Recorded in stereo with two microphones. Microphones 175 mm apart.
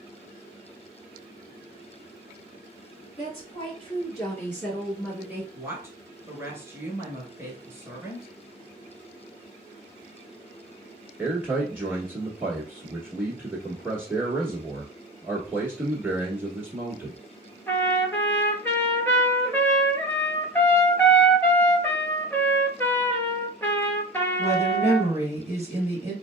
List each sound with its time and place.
3.2 s a woman speaking: 40° left (ahead or behind), 1.5 m; by 5.5 s 15° right (ahead or behind), 1.2 m
5.5 s a woman speaking: 15° right (ahead or behind), 1.1 m
11.2 s a man speaking: 10° right (ahead or behind), 1.3 m
17.7 s a trumpet: 15° left (ahead or behind), 0.7 m
24.4 s a woman speaking: 15° right (ahead or behind), 2.0 m